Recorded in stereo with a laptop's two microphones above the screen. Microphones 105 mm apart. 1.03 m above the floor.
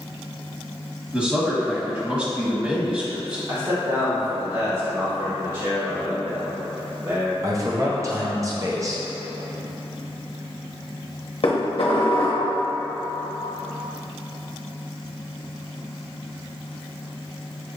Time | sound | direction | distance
1.1 | a man speaking | 15° right (ahead or behind) | 1.1 m
3.5 | a man speaking | 50° right (ahead or behind) | 1.3 m
7.4 | a man speaking | 30° right (ahead or behind) | 0.7 m
11.4 | dishes clattering | 60° left (ahead or behind) | 0.8 m